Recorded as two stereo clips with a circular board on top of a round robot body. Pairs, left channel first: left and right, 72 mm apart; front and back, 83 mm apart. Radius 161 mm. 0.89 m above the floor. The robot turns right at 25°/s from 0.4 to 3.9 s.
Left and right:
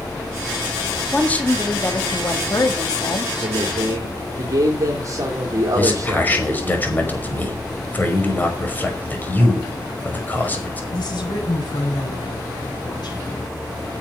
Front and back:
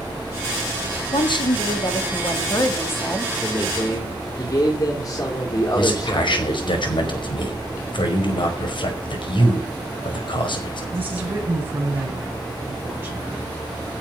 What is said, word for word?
One shouldn't believe everything one heard, they said. And they gave, he gave them some of the other This passion is detrimental to me, for you do not reflect that you are the cause of it. This is written from them.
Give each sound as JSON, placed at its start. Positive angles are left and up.
{"t": 1.1, "sound": "a woman speaking", "azimuth_deg": 15, "distance_m": 2.5}
{"t": 3.4, "sound": "a man speaking", "azimuth_deg": -60, "distance_m": 3.5}
{"t": 5.8, "sound": "a man speaking", "azimuth_deg": 25, "distance_m": 5.0}
{"t": 10.9, "sound": "a woman speaking", "azimuth_deg": 110, "distance_m": 8.0}